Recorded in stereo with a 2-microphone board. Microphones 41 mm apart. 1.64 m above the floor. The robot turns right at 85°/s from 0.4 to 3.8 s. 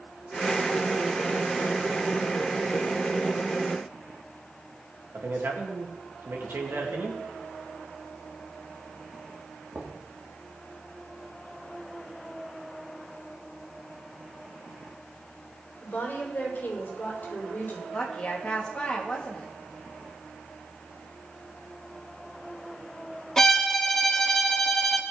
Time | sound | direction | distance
5.1 | a man speaking | 65° right (ahead or behind) | 3 m
9.7 | knocking | 40° right (ahead or behind) | 3 m
15.8 | a woman speaking | 50° left (ahead or behind) | 6 m
17.9 | a woman speaking | 25° left (ahead or behind) | 3 m
23.4 | a violin | 15° left (ahead or behind) | 1.1 m